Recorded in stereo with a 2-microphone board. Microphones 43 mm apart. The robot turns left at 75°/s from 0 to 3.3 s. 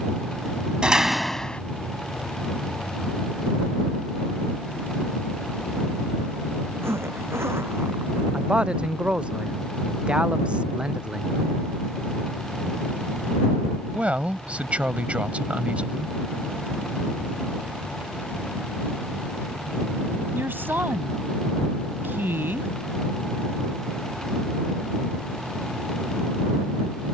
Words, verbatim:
I bought it in Grozny. It gallops splendidly. Well, said Charlie Johnson uneasily. Your son, Keith.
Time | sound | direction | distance
0.8 | a door slam | 155° right | ?
6.8 | a zipper | 85° right | ?
8.3 | a man speaking | 25° right (ahead or behind) | ?
13.9 | a woman speaking | 30° right (ahead or behind) | ?
20.3 | a woman speaking | 55° right (ahead or behind) | ?